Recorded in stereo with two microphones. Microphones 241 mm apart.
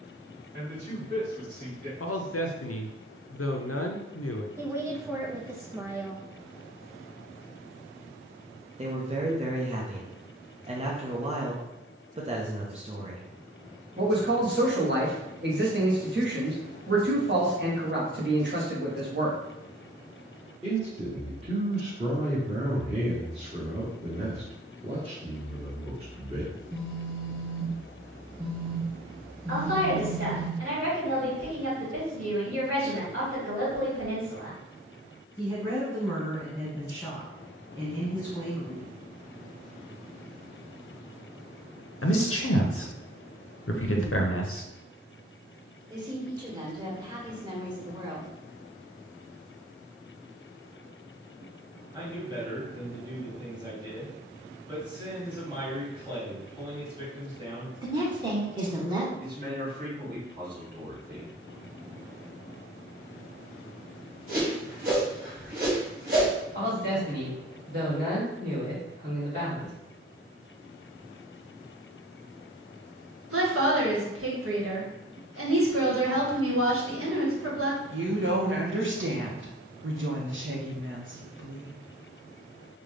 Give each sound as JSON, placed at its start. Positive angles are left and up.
{"t": 0.5, "sound": "a man speaking", "side_deg": -40, "distance_m": 1.9}
{"t": 2.0, "sound": "a man speaking", "side_deg": 70, "distance_m": 0.6}
{"t": 4.6, "sound": "a woman speaking", "side_deg": -10, "distance_m": 0.6}
{"t": 8.8, "sound": "a man speaking", "side_deg": -25, "distance_m": 0.6}
{"t": 14.0, "sound": "a man speaking", "side_deg": -50, "distance_m": 1.0}
{"t": 20.6, "sound": "a man speaking", "side_deg": -25, "distance_m": 1.2}
{"t": 26.5, "sound": "a phone buzzing", "side_deg": -10, "distance_m": 2.0}
{"t": 29.5, "sound": "a woman speaking", "side_deg": -55, "distance_m": 1.9}
{"t": 35.4, "sound": "a woman speaking", "side_deg": 5, "distance_m": 1.4}
{"t": 42.0, "sound": "a man speaking", "side_deg": 65, "distance_m": 0.7}
{"t": 45.9, "sound": "a woman speaking", "side_deg": -15, "distance_m": 1.3}
{"t": 51.9, "sound": "a man speaking", "side_deg": -20, "distance_m": 2.0}
{"t": 57.8, "sound": "a woman speaking", "side_deg": -20, "distance_m": 1.1}
{"t": 59.2, "sound": "a man speaking", "side_deg": -40, "distance_m": 1.9}
{"t": 64.3, "sound": "a whoosh", "side_deg": -40, "distance_m": 1.2}
{"t": 66.5, "sound": "a man speaking", "side_deg": -45, "distance_m": 2.0}
{"t": 73.3, "sound": "a woman speaking", "side_deg": -65, "distance_m": 1.2}
{"t": 77.9, "sound": "a woman speaking", "side_deg": -55, "distance_m": 0.9}